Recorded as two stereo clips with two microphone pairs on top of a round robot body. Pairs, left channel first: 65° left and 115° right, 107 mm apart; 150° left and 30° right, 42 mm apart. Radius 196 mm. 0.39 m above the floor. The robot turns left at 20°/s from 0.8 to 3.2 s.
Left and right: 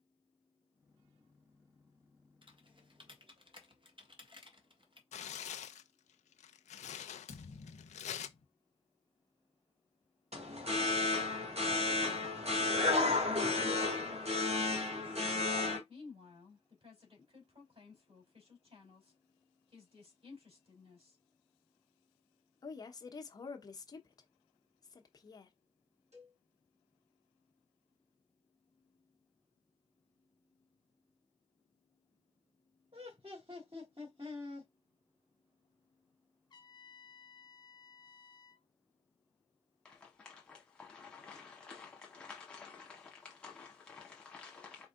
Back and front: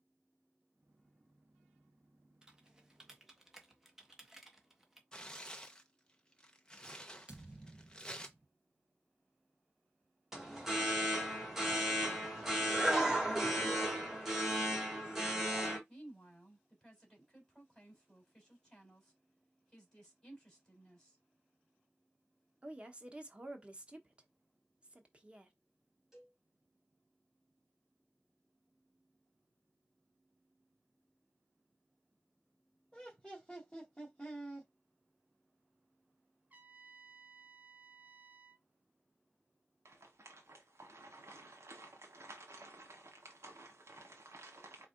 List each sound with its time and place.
2.4 s typing on a keyboard: 100° right, 1.6 m; by 5.0 s 115° right, 1.6 m
5.1 s tearing paper: 75° left, 0.6 m
7.3 s a thud: 35° left, 0.6 m
10.3 s an alarm: 115° right, 2.0 m
15.9 s a woman speaking: 135° right, 3.5 m
22.6 s a woman speaking: 25° left, 1.3 m
26.1 s a cowbell: 115° right, 3.5 m
32.9 s laughter: 135° right, 2 m
36.5 s a trumpet: 20° left, 1.1 m
39.9 s a rattle: 15° right, 0.9 m